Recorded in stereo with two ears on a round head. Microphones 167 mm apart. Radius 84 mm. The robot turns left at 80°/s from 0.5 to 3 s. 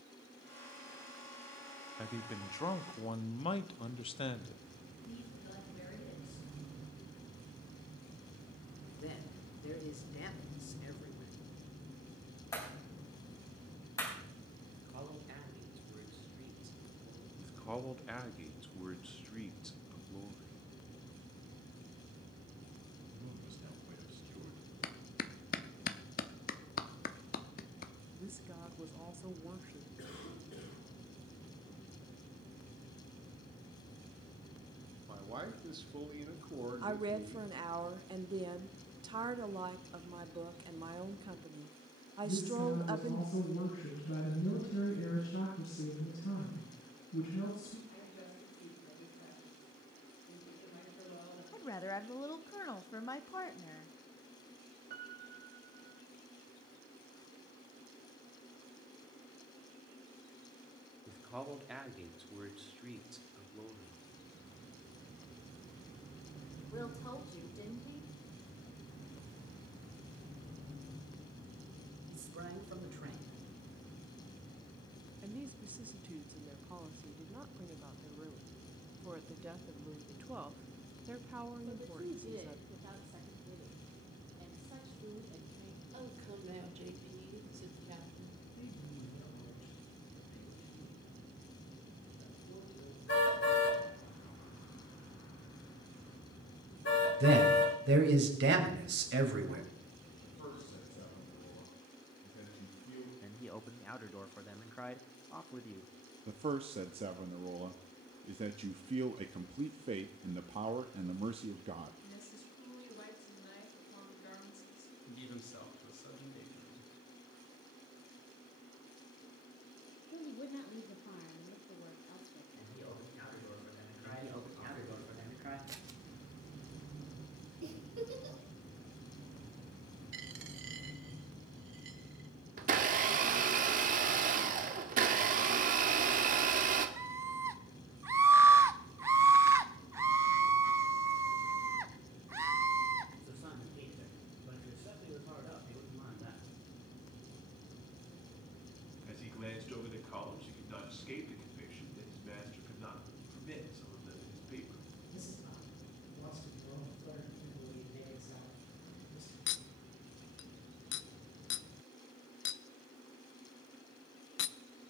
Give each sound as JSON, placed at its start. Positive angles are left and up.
{"t": 2.0, "sound": "a man speaking", "azimuth_deg": -175, "distance_m": 0.7}
{"t": 5.0, "sound": "a woman speaking", "side_deg": 80, "distance_m": 5.5}
{"t": 9.0, "sound": "a man speaking", "side_deg": 65, "distance_m": 1.6}
{"t": 12.5, "sound": "a clap", "side_deg": 20, "distance_m": 4.5}
{"t": 14.7, "sound": "a man speaking", "side_deg": -55, "distance_m": 3.5}
{"t": 17.4, "sound": "a man speaking", "side_deg": 5, "distance_m": 0.9}
{"t": 23.1, "sound": "a man speaking", "side_deg": -50, "distance_m": 3.0}
{"t": 24.8, "sound": "a clap", "side_deg": 50, "distance_m": 0.8}
{"t": 28.1, "sound": "a woman speaking", "side_deg": -10, "distance_m": 0.8}
{"t": 30.0, "sound": "a cough", "side_deg": 65, "distance_m": 10.0}
{"t": 35.1, "sound": "a man speaking", "side_deg": -25, "distance_m": 1.4}
{"t": 36.8, "sound": "a woman speaking", "side_deg": -25, "distance_m": 0.8}
{"t": 42.2, "sound": "a woman speaking", "side_deg": 80, "distance_m": 6.0}
{"t": 47.9, "sound": "a woman speaking", "side_deg": 65, "distance_m": 5.5}
{"t": 51.5, "sound": "a woman speaking", "side_deg": 15, "distance_m": 0.5}
{"t": 54.9, "sound": "a piano", "side_deg": -50, "distance_m": 1.1}
{"t": 61.1, "sound": "a man speaking", "side_deg": -5, "distance_m": 1.5}
{"t": 66.7, "sound": "a woman speaking", "side_deg": 20, "distance_m": 2.5}
{"t": 72.1, "sound": "a man speaking", "side_deg": -65, "distance_m": 2.5}
{"t": 75.2, "sound": "a woman speaking", "side_deg": -10, "distance_m": 0.6}
{"t": 81.6, "sound": "a woman speaking", "side_deg": -20, "distance_m": 1.0}
{"t": 85.9, "sound": "a woman speaking", "side_deg": -35, "distance_m": 2.5}
{"t": 88.4, "sound": "a man speaking", "side_deg": 80, "distance_m": 6.5}
{"t": 93.1, "sound": "a car horn", "side_deg": 70, "distance_m": 3.5}
{"t": 97.2, "sound": "a man speaking", "side_deg": -65, "distance_m": 3.5}
{"t": 100.2, "sound": "a man speaking", "side_deg": 70, "distance_m": 4.0}
{"t": 103.2, "sound": "a man speaking", "side_deg": 5, "distance_m": 0.6}
{"t": 106.3, "sound": "a man speaking", "side_deg": -30, "distance_m": 0.6}
{"t": 112.0, "sound": "a woman speaking", "side_deg": 55, "distance_m": 4.0}
{"t": 115.1, "sound": "a man speaking", "side_deg": 65, "distance_m": 3.5}
{"t": 120.1, "sound": "a woman speaking", "side_deg": 45, "distance_m": 1.1}
{"t": 122.5, "sound": "a man speaking", "side_deg": 85, "distance_m": 10.0}
{"t": 124.0, "sound": "a man speaking", "side_deg": -45, "distance_m": 1.9}
{"t": 125.7, "sound": "scissors", "side_deg": -20, "distance_m": 1.0}
{"t": 127.6, "sound": "a giggle", "side_deg": -85, "distance_m": 5.5}
{"t": 130.1, "sound": "a dropped coin", "side_deg": -70, "distance_m": 1.2}
{"t": 132.6, "sound": "a blender", "side_deg": -45, "distance_m": 1.4}
{"t": 137.0, "sound": "a scream", "side_deg": -15, "distance_m": 0.7}
{"t": 143.2, "sound": "a man speaking", "side_deg": -30, "distance_m": 3.0}
{"t": 149.0, "sound": "a man speaking", "side_deg": 5, "distance_m": 5.0}
{"t": 155.1, "sound": "a man speaking", "side_deg": 65, "distance_m": 7.5}
{"t": 159.5, "sound": "a clink", "side_deg": 70, "distance_m": 0.6}